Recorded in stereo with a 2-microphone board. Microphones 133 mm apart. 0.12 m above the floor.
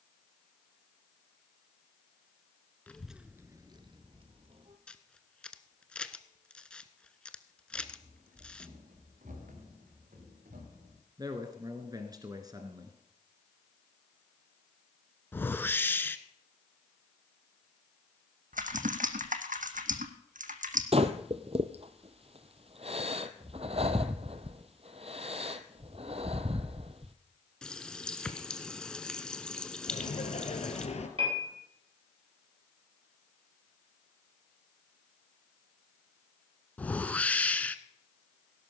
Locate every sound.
2.9 s a child speaking: 10° left (ahead or behind), 0.9 m; by 4.8 s 50° right (ahead or behind), 2 m
4.9 s a camera shutter: 10° left (ahead or behind), 0.8 m
7.7 s running footsteps: 55° right (ahead or behind), 3 m; by 11.0 s 90° right, 5.5 m
11.2 s a man speaking: 30° right (ahead or behind), 1.6 m
15.3 s a whoosh: 15° left (ahead or behind), 0.8 m
18.5 s typing on a keyboard: 80° right, 1.1 m
20.9 s breathing: 50° right (ahead or behind), 0.8 m
27.6 s a running tap: 5° left (ahead or behind), 1.1 m
29.9 s laughter: 55° left (ahead or behind), 3 m
31.2 s a piano: 45° right (ahead or behind), 6.5 m
36.8 s a whoosh: 10° left (ahead or behind), 0.7 m